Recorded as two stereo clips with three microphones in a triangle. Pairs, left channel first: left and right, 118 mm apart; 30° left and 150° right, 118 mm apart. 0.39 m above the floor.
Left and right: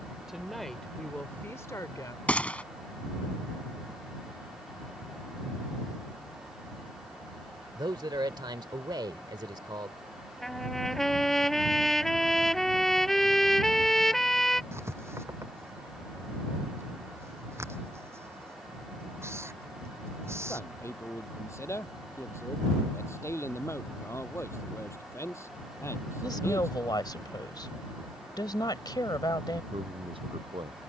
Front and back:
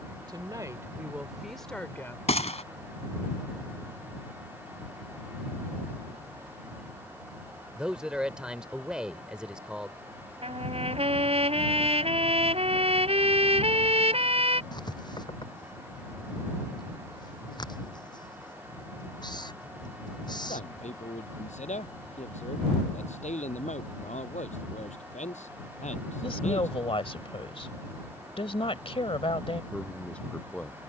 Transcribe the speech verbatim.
Tonight we will feast our guests. Those that are at times away, as it is called. Some people would consider that stealing the motor car was the worst offence, and Miss Melville, I suppose, does not care about that. William was perplexed.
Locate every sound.
0.3 s a woman speaking: 175° right; by 2.2 s 75° left
2.3 s a gunshot: 10° left
7.8 s a man speaking: 70° right
10.4 s a trumpet: 175° left
14.7 s writing: 25° right
20.5 s a man speaking: 25° left
26.2 s a woman speaking: 45° left
29.7 s a man speaking: 50° right